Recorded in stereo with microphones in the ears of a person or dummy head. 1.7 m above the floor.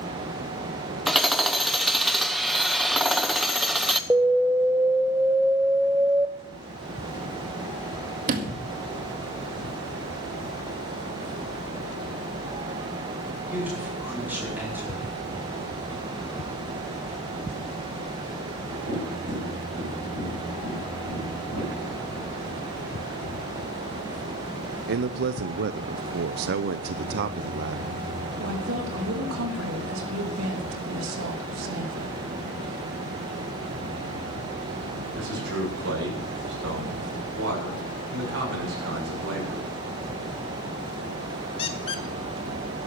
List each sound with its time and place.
1.1 s hammering: centre (ahead or behind), 0.9 m
4.1 s an alarm: 10° right (ahead or behind), 0.6 m
8.3 s a sliding door: 50° right (ahead or behind), 1.9 m
13.5 s a man speaking: 10° right (ahead or behind), 5 m
18.9 s tapping: 75° right (ahead or behind), 8.5 m
24.9 s a man speaking: 55° right (ahead or behind), 0.6 m
28.4 s a woman speaking: 85° right, 3.5 m
35.1 s a man speaking: 80° right, 7.5 m
41.6 s a squeak: 30° left (ahead or behind), 0.9 m